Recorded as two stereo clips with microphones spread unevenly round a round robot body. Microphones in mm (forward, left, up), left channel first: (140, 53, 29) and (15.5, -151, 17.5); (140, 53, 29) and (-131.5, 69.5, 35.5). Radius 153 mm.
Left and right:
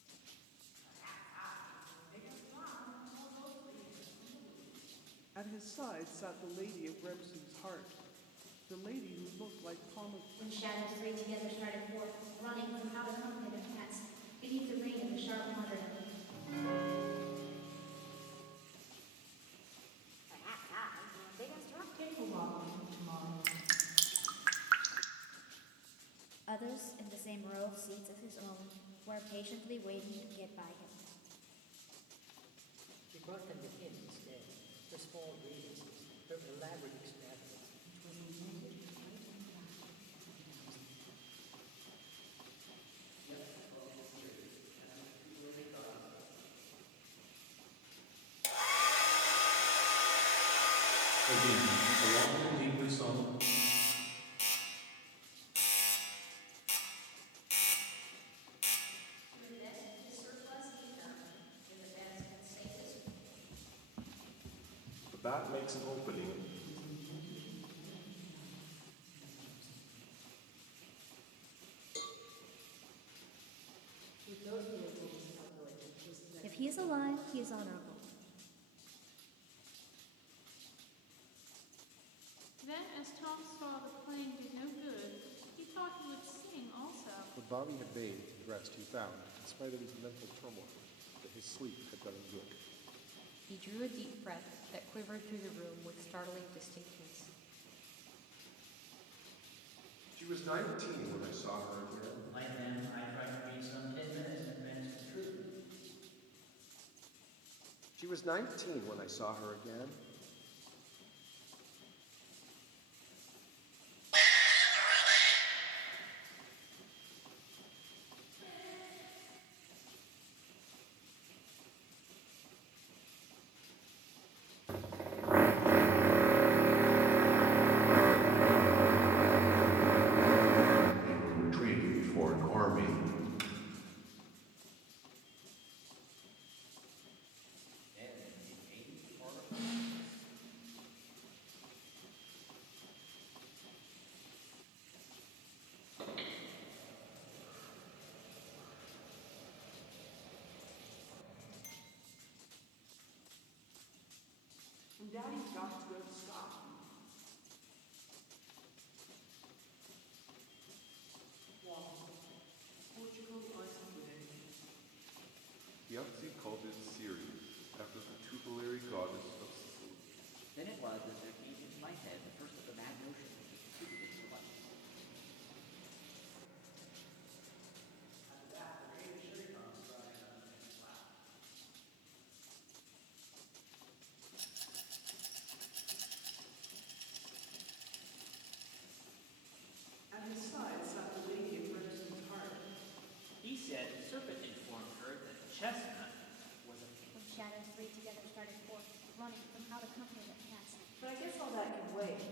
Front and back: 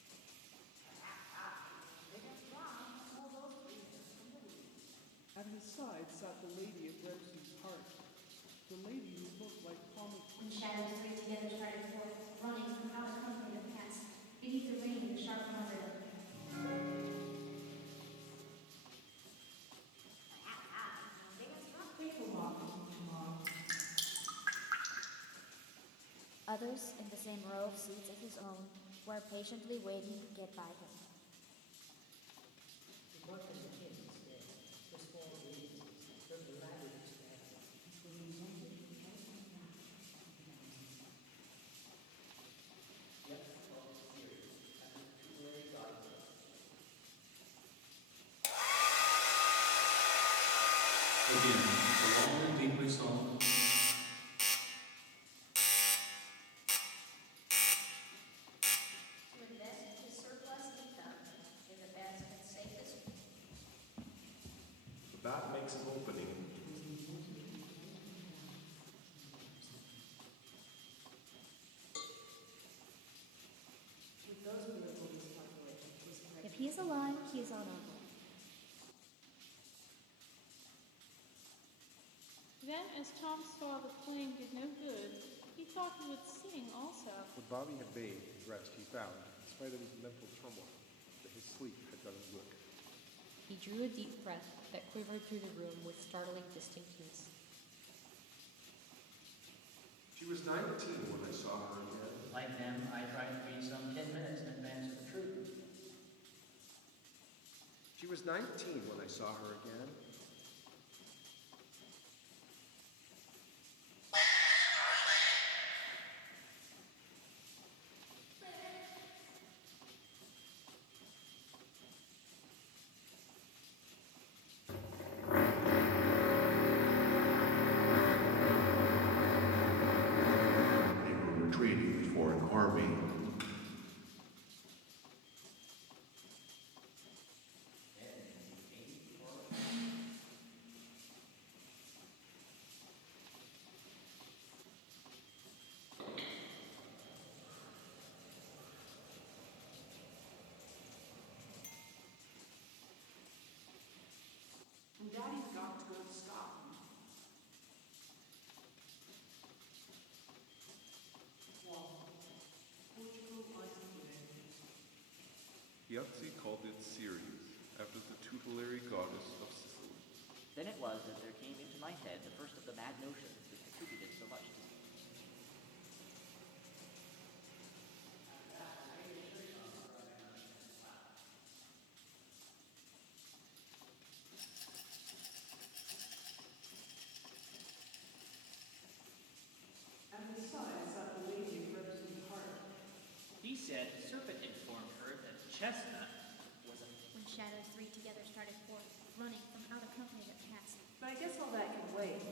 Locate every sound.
0.8 s a woman speaking: 70° left, 4 m
5.3 s a woman speaking: 30° right, 0.6 m
10.4 s a woman speaking: 165° right, 5 m
16.3 s a piano: 120° right, 1.0 m
20.3 s a woman speaking: 15° right, 1.8 m
21.9 s a woman speaking: 125° right, 5.5 m
23.4 s dripping: 105° right, 0.7 m
26.5 s a woman speaking: 55° left, 0.6 m
33.1 s a man speaking: 70° right, 1.9 m
37.9 s a woman speaking: 105° right, 3.5 m
43.2 s a man speaking: 45° left, 3 m
48.4 s a hair dryer: 20° left, 0.8 m
51.3 s a man speaking: 160° left, 3 m
53.4 s a doorbell: 80° left, 1.0 m
59.3 s a woman speaking: 75° left, 4.5 m
62.0 s footsteps: 50° right, 0.5 m; by 65.0 s 105° right, 2 m
65.1 s a man speaking: 15° right, 1.3 m
66.4 s a woman speaking: 60° left, 5.5 m
72.0 s a cowbell: 10° left, 1.0 m
74.3 s a woman speaking: straight behind, 1.6 m
76.4 s a woman speaking: 125° right, 0.6 m
82.6 s a woman speaking: 60° left, 0.9 m
87.4 s a man speaking: 80° right, 0.6 m
93.5 s a woman speaking: 150° left, 0.6 m
100.2 s a man speaking: 160° right, 2.5 m
102.3 s a man speaking: 90° left, 4 m
108.0 s a man speaking: 15° right, 0.8 m
114.1 s a shout: 80° right, 1.4 m
118.4 s singing: 100° left, 4.5 m
124.7 s a drill: 45° right, 0.6 m
131.0 s a man speaking: 150° left, 1.8 m
133.4 s a clap: 85° right, 1.6 m
137.9 s a man speaking: 70° right, 3 m
139.5 s a snare drum: 135° left, 3.5 m
146.0 s breathing: 150° right, 4.5 m
151.6 s a clink: 50° left, 2.0 m
155.0 s a woman speaking: 150° left, 1.5 m
161.6 s a woman speaking: 150° right, 3.5 m
165.9 s a man speaking: 170° left, 0.8 m
170.6 s a man speaking: 80° left, 1.0 m
173.7 s a microwave: 170° right, 4.5 m
178.3 s a man speaking: 165° right, 4 m
184.4 s a rattle: 60° right, 0.9 m
190.1 s a woman speaking: 95° right, 5 m
193.4 s a man speaking: 140° left, 1.4 m
197.1 s a woman speaking: 170° left, 0.7 m
201.0 s a woman speaking: 130° left, 1.6 m